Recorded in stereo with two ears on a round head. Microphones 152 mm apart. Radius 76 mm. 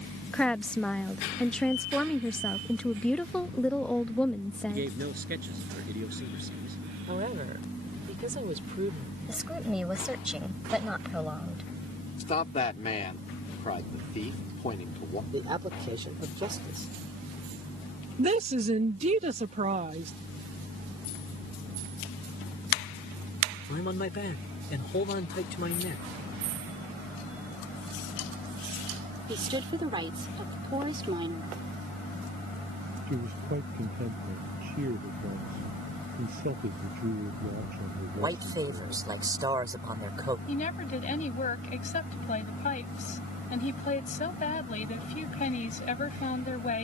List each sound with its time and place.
0.3 s a woman speaking: 5° left (ahead or behind)
4.7 s a man speaking: 60° right (ahead or behind)
7.1 s a woman speaking: 45° right (ahead or behind)
9.3 s a woman speaking: 5° right (ahead or behind)
12.2 s a man speaking: 40° left (ahead or behind)
15.3 s a man speaking: 30° right (ahead or behind)
18.2 s a woman speaking: 40° right (ahead or behind)
23.7 s a man speaking: 55° left (ahead or behind)
29.3 s a woman speaking: 30° right (ahead or behind)
33.1 s a man speaking: 55° right (ahead or behind)
38.2 s a man speaking: 25° right (ahead or behind)
40.5 s a woman speaking: 50° left (ahead or behind)